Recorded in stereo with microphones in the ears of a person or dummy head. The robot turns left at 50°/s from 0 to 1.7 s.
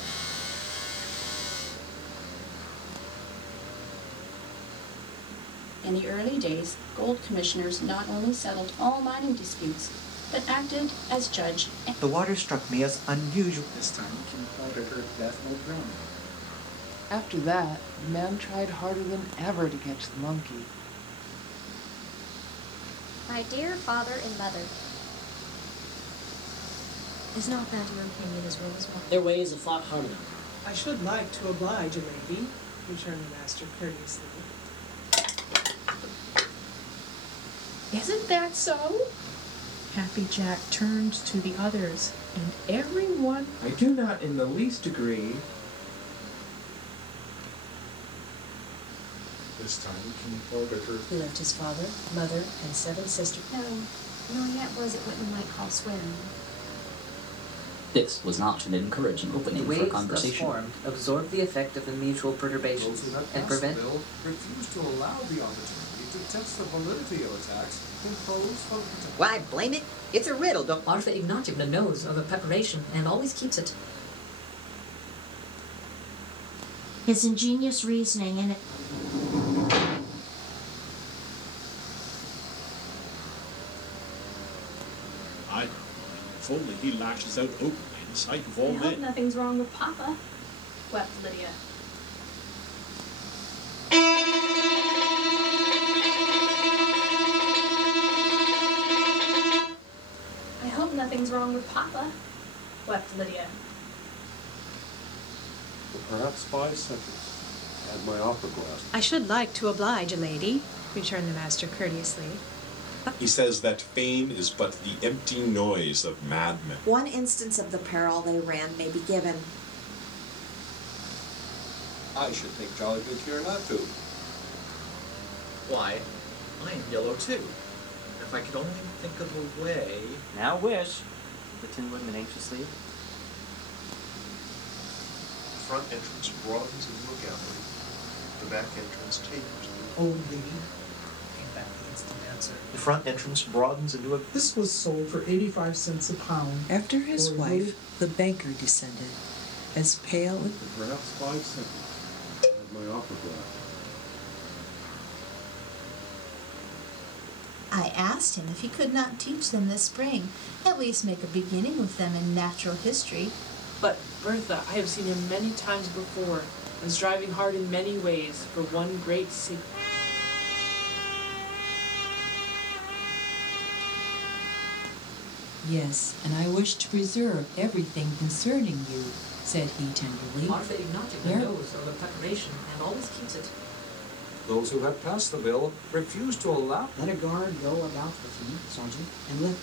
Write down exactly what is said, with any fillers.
In the early days, gold commissioners not only settled all mining disputes, but acted as judge. The water struck me as unusual. This time, Kim pointed her death no drum. After that, the man tried harder than ever to catch the monkey. My dear father and mother, is not that your opinion as well as mine? Their ways have fought harmony. I should like to oblige a lady, returned the master courteously. Isn't that so? Happy Jack turned to the others, and everyone... I do not in the least agree. This time, King Thorbecker... He left his father, mother, and seven sisters. No, nor yet was it what you might call swearing. This was not an encouraging opening for conversation. The waves thus formed absorb the effect of the mutual perturbations and prevent... The bill refused to allow the opportunity to test the validity of attacks imposed for... Why, blame it, it's a riddle, don't... Marfa Ignatyevna knows of a preparation and always keeps it. His ingenious reasoning and... I... If only he lashes out openly in sight of all men. I hope nothing's wrong with Papa, wept Lydia. I hope nothing's wrong with Papa, wept Lydia. For perhaps five seconds, at my opera glass. I should like to oblige a lady, returned the master courteously. He says that fame is but the empty noise of madmen. One instance of the peril they ran may be given. I should think jolly good here not to. Why, I am yellow too. If I could only think of a way... Now wish, the Tin Woodman anxiously. The front entrance broadens into a gallery. The back entrance tapers. Only... The front entrance broadens into a... This was sold for eighty-five cents a pound. After his wife, the banker descended, as pale... For perhaps five seconds, at my opera glass. I asked him if he could not teach them this spring, at least make a beginning with them in natural history. But, Bertha, I have seen him many times before, and striving hard in many ways for one great secret. Yes, and I wish to preserve everything concerning you, said he tenderly. Marfa Ignatyevna knows of the preparation and always keeps it. Those who have passed the bill refuse to allow... Let a guard go about with you, Sergeant, and lift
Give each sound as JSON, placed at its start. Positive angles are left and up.
{"t": 5.8, "sound": "a woman speaking", "side_deg": 30, "distance_m": 3.0}
{"t": 12.0, "sound": "a man speaking", "side_deg": -5, "distance_m": 0.9}
{"t": 13.7, "sound": "a man speaking", "side_deg": 40, "distance_m": 1.9}
{"t": 17.1, "sound": "a woman speaking", "side_deg": 5, "distance_m": 0.6}
{"t": 23.3, "sound": "a woman speaking", "side_deg": 20, "distance_m": 1.0}
{"t": 27.3, "sound": "a woman speaking", "side_deg": 45, "distance_m": 1.2}
{"t": 29.1, "sound": "a man speaking", "side_deg": 25, "distance_m": 1.2}
{"t": 30.6, "sound": "a woman speaking", "side_deg": 20, "distance_m": 4.0}
{"t": 35.1, "sound": "crushing", "side_deg": 45, "distance_m": 1.5}
{"t": 37.9, "sound": "a woman speaking", "side_deg": -10, "distance_m": 1.0}
{"t": 43.6, "sound": "a man speaking", "side_deg": 45, "distance_m": 1.2}
{"t": 49.6, "sound": "a man speaking", "side_deg": 40, "distance_m": 3.0}
{"t": 51.1, "sound": "a woman speaking", "side_deg": 25, "distance_m": 1.7}
{"t": 53.5, "sound": "a woman speaking", "side_deg": 50, "distance_m": 3.5}
{"t": 57.9, "sound": "a man speaking", "side_deg": -25, "distance_m": 1.9}
{"t": 59.6, "sound": "a man speaking", "side_deg": -15, "distance_m": 1.8}
{"t": 62.8, "sound": "a man speaking", "side_deg": 60, "distance_m": 0.9}
{"t": 69.2, "sound": "a man speaking", "side_deg": -5, "distance_m": 0.8}
{"t": 70.9, "sound": "a man speaking", "side_deg": 80, "distance_m": 1.1}
{"t": 77.1, "sound": "a woman speaking", "side_deg": -5, "distance_m": 1.2}
{"t": 78.7, "sound": "a sliding door", "side_deg": 35, "distance_m": 1.9}
{"t": 85.5, "sound": "a man speaking", "side_deg": 55, "distance_m": 1.1}
{"t": 88.6, "sound": "a woman speaking", "side_deg": 30, "distance_m": 3.0}
{"t": 93.9, "sound": "a violin", "side_deg": -5, "distance_m": 1.8}
{"t": 100.6, "sound": "a woman speaking", "side_deg": 30, "distance_m": 3.0}
{"t": 105.9, "sound": "a man speaking", "side_deg": 25, "distance_m": 0.9}
{"t": 108.9, "sound": "a woman speaking", "side_deg": 5, "distance_m": 0.6}
{"t": 113.2, "sound": "a man speaking", "side_deg": 25, "distance_m": 1.6}
{"t": 116.9, "sound": "a woman speaking", "side_deg": -40, "distance_m": 0.8}
{"t": 122.2, "sound": "a man speaking", "side_deg": 25, "distance_m": 2.5}
{"t": 125.7, "sound": "a man speaking", "side_deg": 15, "distance_m": 2.5}
{"t": 130.3, "sound": "a man speaking", "side_deg": -10, "distance_m": 1.0}
{"t": 135.5, "sound": "a man speaking", "side_deg": 45, "distance_m": 4.0}
{"t": 140.0, "sound": "a man speaking", "side_deg": 50, "distance_m": 3.0}
{"t": 142.7, "sound": "a man speaking", "side_deg": 10, "distance_m": 1.6}
{"t": 144.3, "sound": "a woman speaking", "side_deg": 60, "distance_m": 1.9}
{"t": 146.7, "sound": "a woman speaking", "side_deg": 50, "distance_m": 0.8}
{"t": 150.6, "sound": "a man speaking", "side_deg": 10, "distance_m": 1.8}
{"t": 152.4, "sound": "a cowbell", "side_deg": 65, "distance_m": 1.3}
{"t": 157.7, "sound": "a woman speaking", "side_deg": -75, "distance_m": 0.9}
{"t": 163.8, "sound": "a woman speaking", "side_deg": 25, "distance_m": 3.0}
{"t": 169.7, "sound": "a trumpet", "side_deg": 45, "distance_m": 0.9}
{"t": 175.6, "sound": "a woman speaking", "side_deg": 35, "distance_m": 1.1}
{"t": 180.5, "sound": "a man speaking", "side_deg": -45, "distance_m": 1.7}
{"t": 184.5, "sound": "a man speaking", "side_deg": 40, "distance_m": 3.0}
{"t": 187.0, "sound": "a man speaking", "side_deg": 50, "distance_m": 3.5}